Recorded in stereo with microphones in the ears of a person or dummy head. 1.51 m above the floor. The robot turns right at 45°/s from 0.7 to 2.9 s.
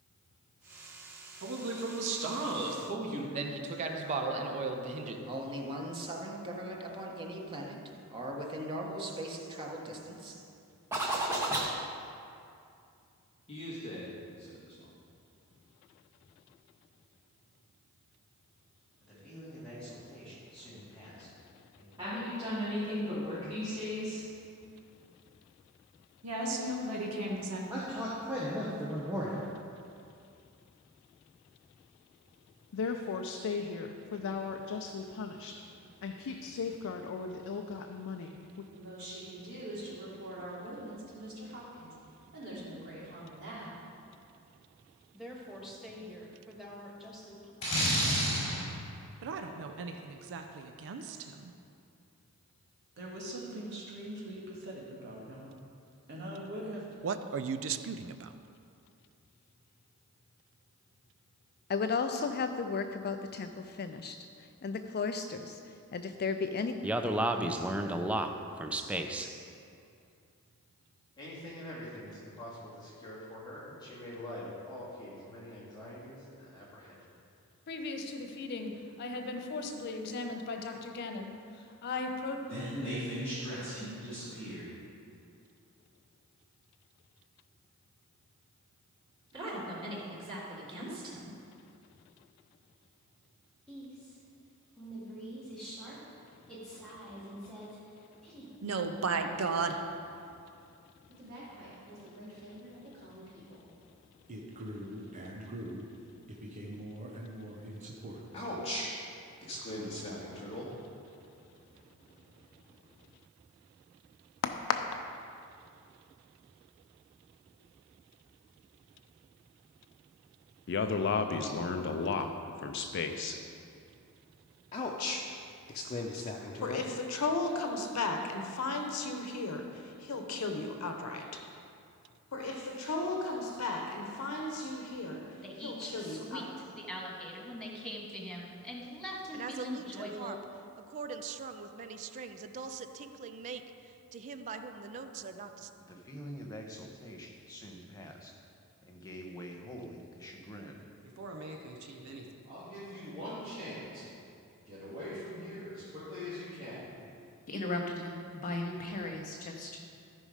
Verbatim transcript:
Probably from the stars. Oh, you. Then he took out his bottle and oiled the hinges. Only one sovereign government upon any planet, or within normal space and travel distance. He is dead, said the song. The feeling of exultation soon passed. Haven't you done anything but work these days? Yes, no Lady Candace. I've talked quite enough for one morning. Therefore stay here, for thou art justly punished, and keep safeguard over the ill-gotten money. The most she can do is to report our movements to Mister Hopkins, and there's no great harm in that. Therefore stay here, for thou art justly punished. But I don't know anything exactly against him. There was something strangely pathetic about him, and I would have... What are you disputing about? I would also have the work about the temple finished, and the cloisters, and if there be any... The other lobbies learned a lot from space. Anything and everything is impossible to secure for her, but she made light of all Kate's many anxieties and apprehensions. Previous to the feeding, I had been forcibly examined by Doctor Gannon. I pro... Then they finished dressing and disappeared. But I don't know anything exactly against him. When the breeze is sharp, it sighs and says, pity. No, by God. The bagpipe was the great flavor of the common people. It grew and grew. It became more and more insupportable. Ouch! Exclaimed the snapping turtle. The other lobbies learned a lot from space. Ouch! Exclaimed the snapping turtle. For if the troll comes back and finds you here, he'll kill you outright. For if the troll comes back and finds you here, they he'll each kill you outright. The alligator when they came to him and left him and feeling as a joyful. Harp, a cord unstrung with many strings, a dulcet tinkling make to him by whom the notes are not. The feeling of exultation soon passed and gave way wholly to chagrin. Before a man can achieve anything, I'll give you one chance. Get away from here as quickly as you can. He interrupted him by an imperious gesture.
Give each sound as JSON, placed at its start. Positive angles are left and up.
{"t": 1.4, "sound": "a man speaking", "azimuth_deg": -110, "distance_m": 1.9}
{"t": 3.3, "sound": "a man speaking", "side_deg": -40, "distance_m": 1.1}
{"t": 5.3, "sound": "a man speaking", "side_deg": -25, "distance_m": 1.3}
{"t": 10.9, "sound": "a zipper", "side_deg": -10, "distance_m": 1.1}
{"t": 13.5, "sound": "a man speaking", "side_deg": 25, "distance_m": 1.7}
{"t": 19.0, "sound": "a man speaking", "side_deg": 0, "distance_m": 3.5}
{"t": 22.0, "sound": "a woman speaking", "side_deg": -15, "distance_m": 4.0}
{"t": 26.2, "sound": "a woman speaking", "side_deg": -80, "distance_m": 1.8}
{"t": 27.7, "sound": "a man speaking", "side_deg": -10, "distance_m": 1.2}
{"t": 32.7, "sound": "a woman speaking", "side_deg": 70, "distance_m": 0.6}
{"t": 38.7, "sound": "a woman speaking", "side_deg": -65, "distance_m": 3.5}
{"t": 45.1, "sound": "a woman speaking", "side_deg": -5, "distance_m": 1.6}
{"t": 47.6, "sound": "a drill", "side_deg": 35, "distance_m": 4.0}
{"t": 49.2, "sound": "a woman speaking", "side_deg": -65, "distance_m": 0.6}
{"t": 53.0, "sound": "a woman speaking", "side_deg": -55, "distance_m": 2.0}
{"t": 57.0, "sound": "a man speaking", "side_deg": -60, "distance_m": 0.5}
{"t": 61.7, "sound": "a woman speaking", "side_deg": 45, "distance_m": 0.5}
{"t": 66.8, "sound": "a man speaking", "side_deg": -10, "distance_m": 0.6}
{"t": 71.2, "sound": "a man speaking", "side_deg": 20, "distance_m": 2.5}
{"t": 77.7, "sound": "a woman speaking", "side_deg": 60, "distance_m": 1.0}
{"t": 82.5, "sound": "a man speaking", "side_deg": 5, "distance_m": 2.5}
{"t": 89.3, "sound": "a woman speaking", "side_deg": -25, "distance_m": 3.0}
{"t": 93.7, "sound": "a woman speaking", "side_deg": 0, "distance_m": 2.5}
{"t": 98.6, "sound": "a woman speaking", "side_deg": -70, "distance_m": 0.7}
{"t": 101.1, "sound": "a woman speaking", "side_deg": -55, "distance_m": 3.5}
{"t": 104.3, "sound": "a man speaking", "side_deg": -35, "distance_m": 1.0}
{"t": 108.3, "sound": "a man speaking", "side_deg": 30, "distance_m": 2.0}
{"t": 114.4, "sound": "a crack", "side_deg": 80, "distance_m": 0.6}
{"t": 120.7, "sound": "a man speaking", "side_deg": 55, "distance_m": 0.6}
{"t": 124.7, "sound": "a man speaking", "side_deg": 30, "distance_m": 0.8}
{"t": 126.6, "sound": "a woman speaking", "side_deg": 80, "distance_m": 1.1}
{"t": 132.3, "sound": "a woman speaking", "side_deg": 70, "distance_m": 1.2}
{"t": 135.4, "sound": "a woman speaking", "side_deg": 5, "distance_m": 1.7}
{"t": 139.3, "sound": "a woman speaking", "side_deg": -40, "distance_m": 0.6}
{"t": 145.8, "sound": "a man speaking", "side_deg": 15, "distance_m": 1.0}
{"t": 151.0, "sound": "a man speaking", "side_deg": -75, "distance_m": 1.1}
{"t": 152.4, "sound": "a man speaking", "side_deg": -25, "distance_m": 2.5}
{"t": 157.5, "sound": "a woman speaking", "side_deg": 40, "distance_m": 1.0}